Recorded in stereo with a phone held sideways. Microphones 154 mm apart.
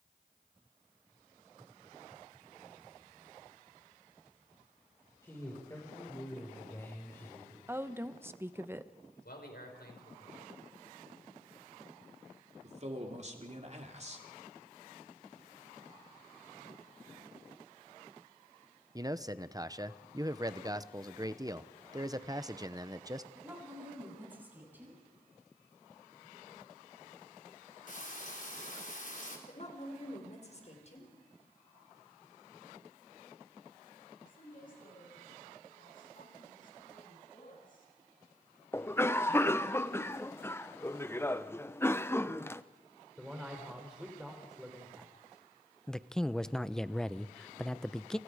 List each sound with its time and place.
5.2 s a man speaking: 20° left (ahead or behind), 5.5 m
7.7 s a woman speaking: 15° right (ahead or behind), 1.1 m
9.2 s a man speaking: 85° left, 5.5 m
12.6 s a man speaking: 45° right (ahead or behind), 3 m
18.9 s a man speaking: 20° right (ahead or behind), 0.9 m
23.4 s a woman speaking: 10° right (ahead or behind), 9 m
27.9 s frying: 55° left (ahead or behind), 4 m
29.5 s a woman speaking: 45° left (ahead or behind), 5.5 m
34.3 s a woman speaking: 60° left (ahead or behind), 9.5 m
38.7 s a cough: 15° left (ahead or behind), 0.9 m
43.2 s a man speaking: 5° right (ahead or behind), 3.5 m
45.9 s a man speaking: 5° left (ahead or behind), 0.7 m